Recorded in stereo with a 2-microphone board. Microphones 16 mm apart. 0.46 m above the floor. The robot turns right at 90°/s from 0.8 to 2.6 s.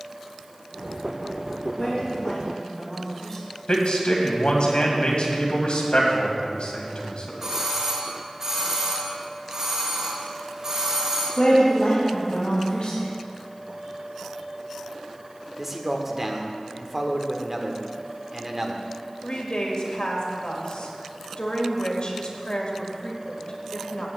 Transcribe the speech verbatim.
Big stick in one's hand makes people respectful, I was saying to myself. Where did light come from on Thursday? This he gulped down and followed with another and another. Three days passed thus, during which his prayers were frequent, if not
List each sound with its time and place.
1.8 s a woman speaking: 85° left, 4 m; by 3.6 s 160° left, 4 m
3.7 s a man speaking: 70° left (ahead or behind), 2.5 m
7.4 s a doorbell: 45° right (ahead or behind), 3 m
11.4 s a woman speaking: 65° left (ahead or behind), 2.5 m
15.6 s a man speaking: 20° right (ahead or behind), 1.1 m
19.2 s a woman speaking: 60° left (ahead or behind), 2 m